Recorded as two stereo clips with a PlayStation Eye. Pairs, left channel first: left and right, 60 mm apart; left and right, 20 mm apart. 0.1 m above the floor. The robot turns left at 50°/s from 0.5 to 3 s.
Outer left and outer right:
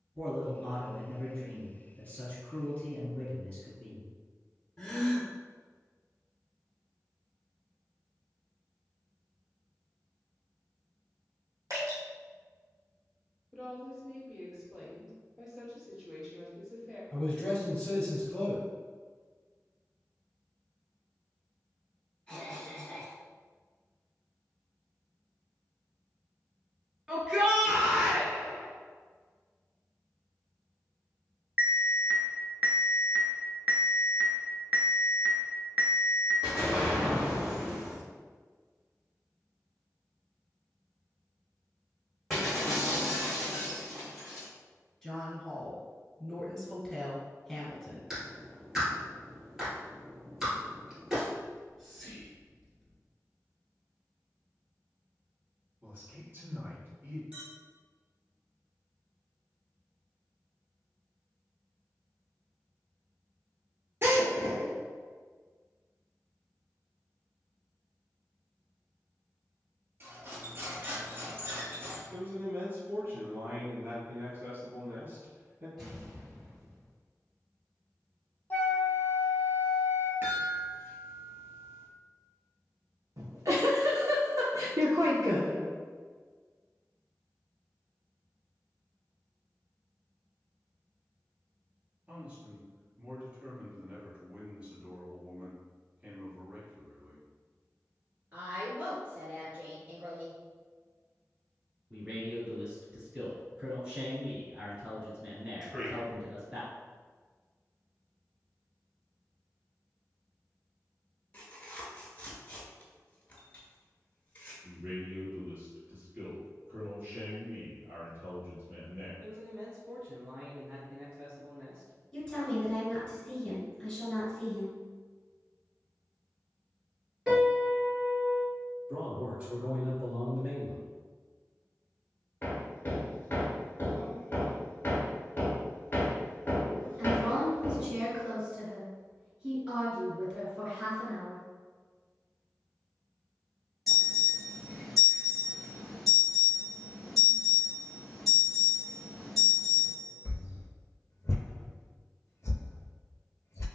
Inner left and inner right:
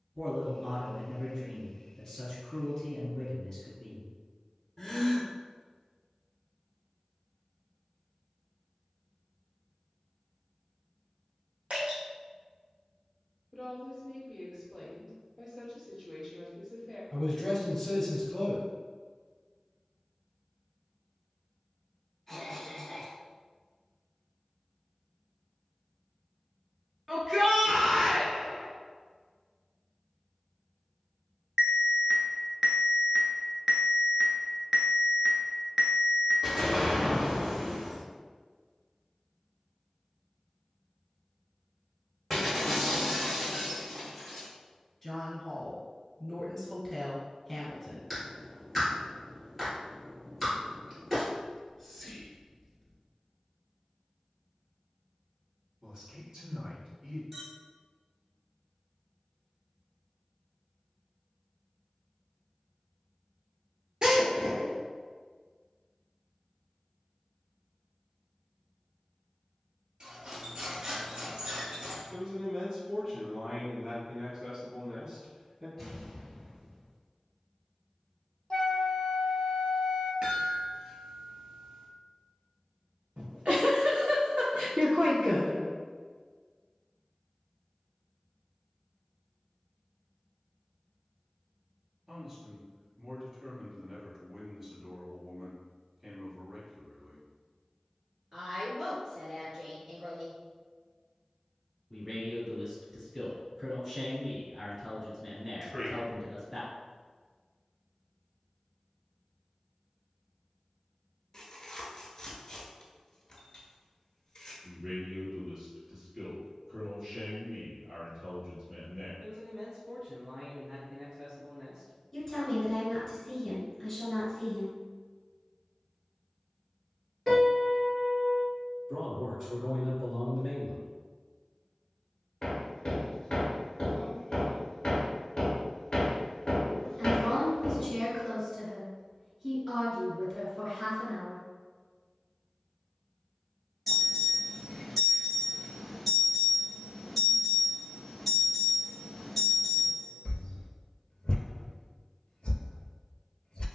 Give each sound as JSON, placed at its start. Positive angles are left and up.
{"t": 0.1, "sound": "a man speaking", "side_deg": 0, "distance_m": 1.4}
{"t": 4.8, "sound": "a gasp", "side_deg": 15, "distance_m": 0.6}
{"t": 11.7, "sound": "dripping", "side_deg": -65, "distance_m": 1.8}
{"t": 13.5, "sound": "a woman speaking", "side_deg": -5, "distance_m": 1.9}
{"t": 17.1, "sound": "a man speaking", "side_deg": 15, "distance_m": 1.1}
{"t": 22.3, "sound": "a cough", "side_deg": 20, "distance_m": 1.1}
{"t": 27.1, "sound": "a shout", "side_deg": -15, "distance_m": 1.3}
{"t": 31.6, "sound": "an alarm", "side_deg": -30, "distance_m": 0.8}
{"t": 36.4, "sound": "an explosion", "side_deg": -20, "distance_m": 1.8}
{"t": 42.3, "sound": "breaking glass", "side_deg": 0, "distance_m": 1.7}
{"t": 45.0, "sound": "a woman speaking", "side_deg": 5, "distance_m": 1.4}
{"t": 48.1, "sound": "a clap", "side_deg": -10, "distance_m": 1.8}
{"t": 51.4, "sound": "whispering", "side_deg": 0, "distance_m": 1.5}
{"t": 55.8, "sound": "a man speaking", "side_deg": -35, "distance_m": 2.0}
{"t": 57.3, "sound": "a clink", "side_deg": -20, "distance_m": 1.9}
{"t": 64.0, "sound": "a drill", "side_deg": -40, "distance_m": 1.0}
{"t": 70.0, "sound": "cutlery clinking", "side_deg": -40, "distance_m": 1.1}
{"t": 72.1, "sound": "a man speaking", "side_deg": -35, "distance_m": 1.7}
{"t": 75.8, "sound": "an explosion", "side_deg": 0, "distance_m": 1.9}
{"t": 78.5, "sound": "a flute", "side_deg": 35, "distance_m": 0.6}
{"t": 80.2, "sound": "a chime", "side_deg": -40, "distance_m": 1.5}
{"t": 83.2, "sound": "a giggle", "side_deg": -70, "distance_m": 1.1}
{"t": 92.1, "sound": "a man speaking", "side_deg": -20, "distance_m": 1.5}
{"t": 98.3, "sound": "a woman speaking", "side_deg": -25, "distance_m": 1.8}
{"t": 101.9, "sound": "a man speaking", "side_deg": -20, "distance_m": 1.4}
{"t": 105.6, "sound": "a man speaking", "side_deg": 0, "distance_m": 1.1}
{"t": 111.3, "sound": "tearing paper", "side_deg": 25, "distance_m": 0.8}
{"t": 114.6, "sound": "a man speaking", "side_deg": -35, "distance_m": 2.0}
{"t": 119.2, "sound": "a man speaking", "side_deg": -30, "distance_m": 1.6}
{"t": 122.1, "sound": "a woman speaking", "side_deg": 10, "distance_m": 1.4}
{"t": 127.3, "sound": "a piano", "side_deg": -10, "distance_m": 1.6}
{"t": 128.9, "sound": "a man speaking", "side_deg": -20, "distance_m": 1.9}
{"t": 132.4, "sound": "hammering", "side_deg": 40, "distance_m": 0.6}
{"t": 137.0, "sound": "a woman speaking", "side_deg": -15, "distance_m": 1.4}
{"t": 143.9, "sound": "an alarm", "side_deg": 0, "distance_m": 1.3}
{"t": 150.2, "sound": "a whoosh", "side_deg": 55, "distance_m": 0.6}